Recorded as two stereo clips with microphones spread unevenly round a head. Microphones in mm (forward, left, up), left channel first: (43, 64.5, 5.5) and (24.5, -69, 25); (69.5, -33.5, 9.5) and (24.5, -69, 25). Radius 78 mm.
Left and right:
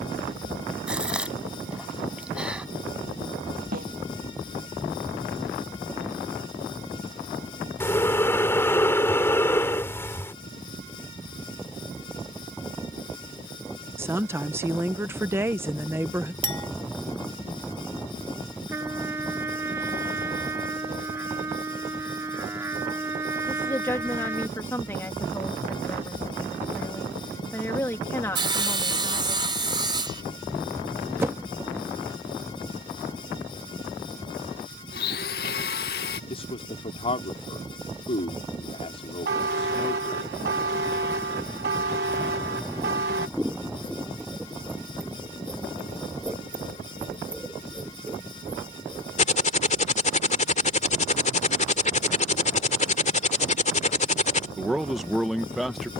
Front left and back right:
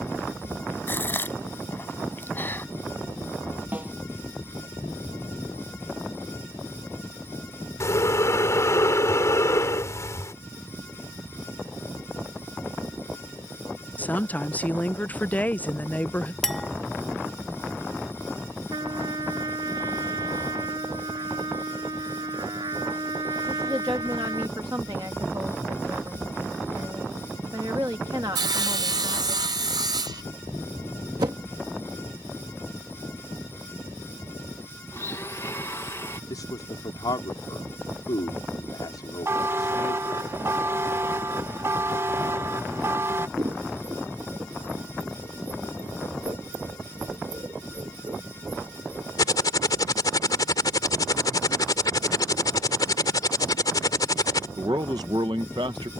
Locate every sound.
0.9 s a gasp: 15° right
3.7 s a snare drum: 85° right
7.8 s breathing: 5° left
14.0 s a woman speaking: 25° right
16.4 s a clink: 45° right
18.7 s a trumpet: 170° right
23.5 s a woman speaking: 160° left
28.4 s sawing: 165° right
31.2 s a whoosh: 175° right
34.9 s a blender: 110° left
36.3 s a man speaking: 35° left
39.2 s a buzzer: 105° right
43.4 s scissors: straight behind
49.2 s typing on a keyboard: 55° left
54.6 s a man speaking: 175° left